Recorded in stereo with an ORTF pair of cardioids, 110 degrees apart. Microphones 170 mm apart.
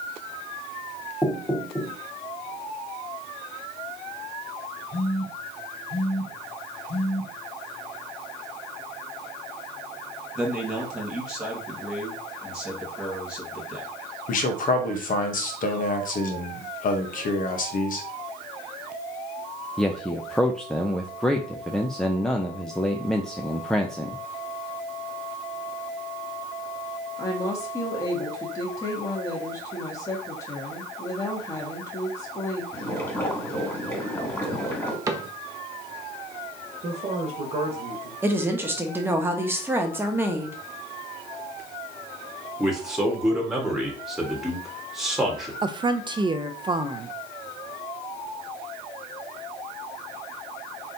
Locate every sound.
1.2 s knocking: 10° left, 1.6 m
4.9 s a phone buzzing: 40° left, 0.8 m
10.3 s a man speaking: 5° right, 1.7 m
14.3 s a man speaking: 55° left, 1.0 m
19.8 s a man speaking: 5° left, 0.5 m
27.2 s a woman speaking: 20° left, 1.5 m
32.7 s boiling: 15° left, 2.5 m
35.1 s a cupboard door: 20° right, 0.6 m
36.8 s a man speaking: 40° right, 1.3 m
38.2 s a woman speaking: 15° right, 1.0 m
42.6 s a man speaking: straight ahead, 1.4 m
45.6 s a woman speaking: 30° right, 0.5 m